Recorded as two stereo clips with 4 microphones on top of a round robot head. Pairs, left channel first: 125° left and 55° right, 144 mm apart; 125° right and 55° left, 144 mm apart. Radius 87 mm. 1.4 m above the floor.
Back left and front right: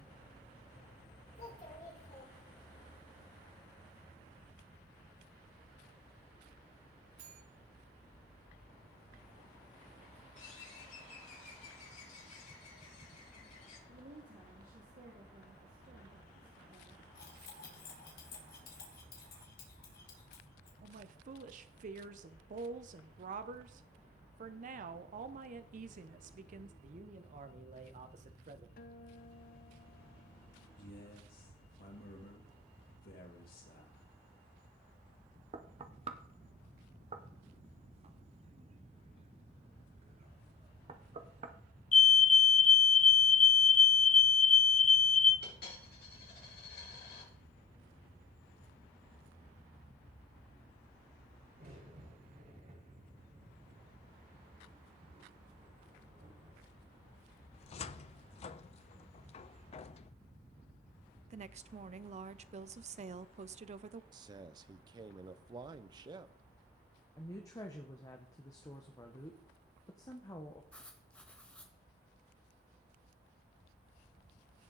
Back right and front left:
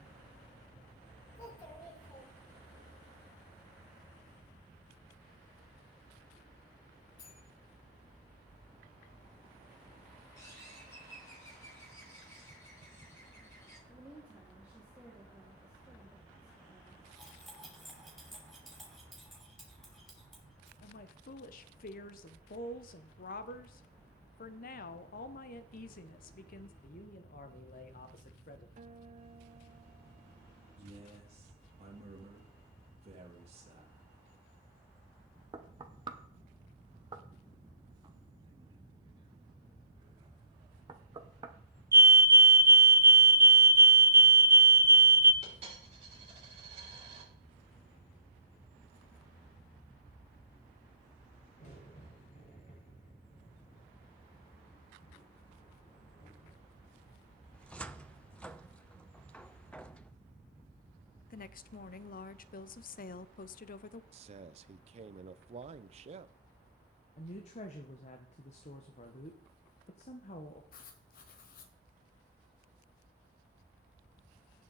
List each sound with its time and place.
1.4 s a child speaking: 165° left, 4.5 m; by 2.8 s 170° left, 3.5 m
7.2 s a bell: 60° right, 7.5 m
10.4 s a bird: 165° left, 6 m
13.9 s a woman speaking: 25° right, 2 m
17.1 s cutlery clinking: 145° left, 2.5 m
20.8 s a woman speaking: 95° right, 0.7 m
26.8 s a man speaking: 95° right, 1.4 m
28.8 s a guitar: 95° left, 0.6 m
30.8 s a man speaking: 105° left, 3 m
35.5 s knocking: 5° right, 0.9 m
41.9 s a fire alarm: 120° left, 1.0 m
45.4 s a dropped coin: 105° left, 5 m
51.5 s a crack: 85° right, 8 m
57.5 s a cupboard door: 155° left, 0.6 m
61.3 s a woman speaking: 100° right, 0.5 m
64.1 s a man speaking: 5° left, 0.6 m
67.2 s a woman speaking: 170° right, 1.0 m
70.7 s writing: 155° right, 1.4 m